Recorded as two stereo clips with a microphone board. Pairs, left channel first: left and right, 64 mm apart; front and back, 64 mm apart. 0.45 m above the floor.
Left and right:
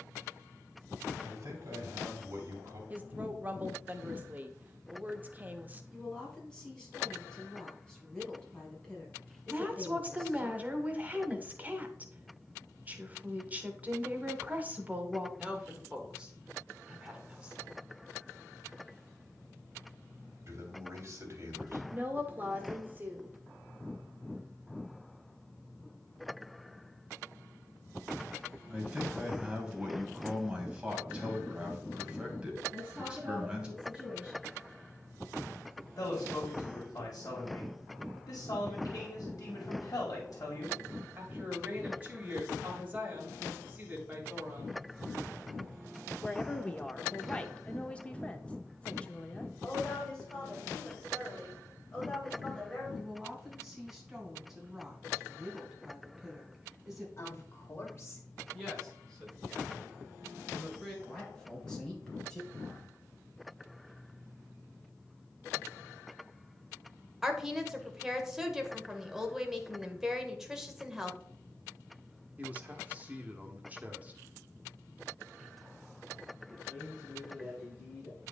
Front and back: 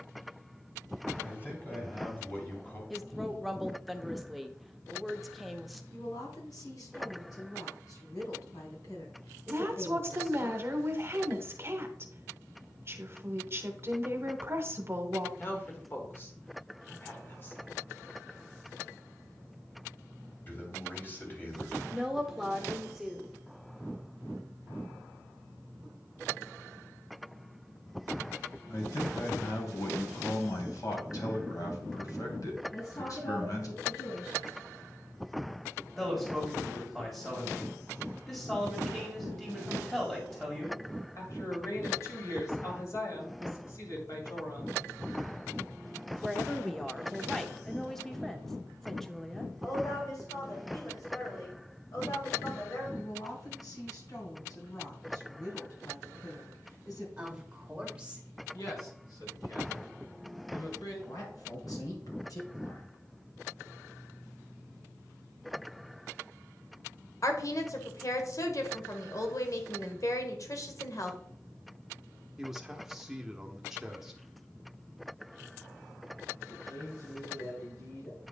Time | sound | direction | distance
1.2 | a man speaking | 55° right | 3 m
2.9 | a woman speaking | 90° right | 0.8 m
5.9 | a woman speaking | 10° left | 4.5 m
9.5 | a woman speaking | 145° right | 1.1 m
15.4 | a woman speaking | 25° right | 1.7 m
20.5 | a man speaking | 55° right | 3 m
21.9 | a woman speaking | 95° right | 1.5 m
28.7 | a man speaking | 15° right | 2.5 m
32.7 | a woman speaking | 15° right | 3.5 m
36.0 | a man speaking | 80° left | 2 m
41.1 | a woman speaking | 25° right | 3.5 m
46.2 | a woman speaking | 75° left | 0.7 m
49.6 | a woman speaking | 15° left | 3 m
53.0 | a woman speaking | 5° right | 3 m
57.2 | a woman speaking | 115° left | 1.9 m
58.5 | a man speaking | 5° left | 3.5 m
61.1 | a man speaking | 10° left | 3.5 m
67.2 | a woman speaking | 10° right | 1.3 m
72.4 | a man speaking | 100° right | 1.1 m
76.5 | a man speaking | 10° left | 4.5 m